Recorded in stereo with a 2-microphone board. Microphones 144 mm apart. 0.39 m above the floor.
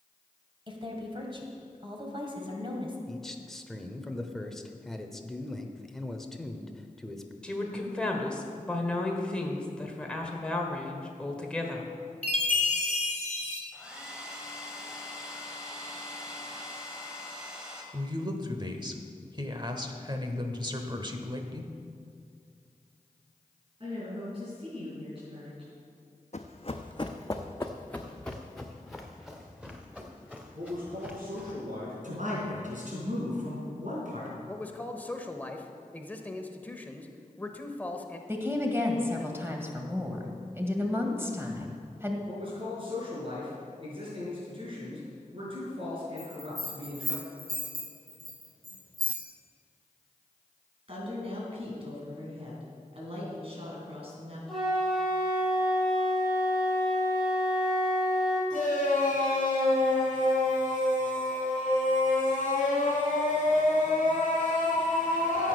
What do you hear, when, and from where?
0.7 s a woman speaking: 35° right (ahead or behind), 2 m
3.1 s a man speaking: 5° left (ahead or behind), 1.0 m
7.4 s a woman speaking: 5° left (ahead or behind), 1.7 m
12.2 s a chime: 55° left (ahead or behind), 1.5 m
13.7 s a hair dryer: 5° right (ahead or behind), 2.5 m
17.9 s a woman speaking: 30° right (ahead or behind), 1.1 m
23.8 s a woman speaking: 35° right (ahead or behind), 5 m
26.3 s running footsteps: 50° left (ahead or behind), 1.0 m; by 31.5 s 10° right (ahead or behind), 3.5 m
30.5 s a man speaking: 80° right, 5.5 m
32.0 s a man speaking: 60° right (ahead or behind), 4 m
34.5 s a man speaking: 10° left (ahead or behind), 1.2 m
38.3 s a woman speaking: 15° right (ahead or behind), 1.8 m
42.3 s a man speaking: 40° right (ahead or behind), 5 m
46.2 s a bell: 25° right (ahead or behind), 5.5 m
50.9 s a woman speaking: 40° right (ahead or behind), 4 m
54.5 s a flute: centre (ahead or behind), 4.5 m
58.5 s a shout: 50° left (ahead or behind), 2.5 m